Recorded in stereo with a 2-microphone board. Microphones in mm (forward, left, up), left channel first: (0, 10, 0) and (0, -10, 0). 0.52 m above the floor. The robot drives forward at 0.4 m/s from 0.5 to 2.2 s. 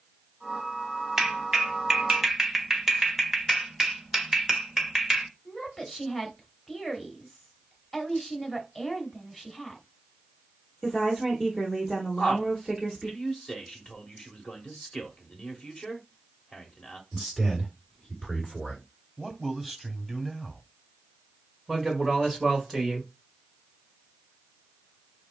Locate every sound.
1.2 s a clap: 20° right (ahead or behind), 0.7 m; by 5.3 s 15° right (ahead or behind), 0.8 m
5.5 s a woman speaking: 20° left (ahead or behind), 0.9 m
10.8 s a woman speaking: 5° left (ahead or behind), 1.0 m
12.2 s a man speaking: 45° left (ahead or behind), 1.1 m
17.1 s a man speaking: 15° left (ahead or behind), 2.5 m
19.2 s a man speaking: 5° left (ahead or behind), 0.8 m
21.7 s a man speaking: 5° right (ahead or behind), 1.6 m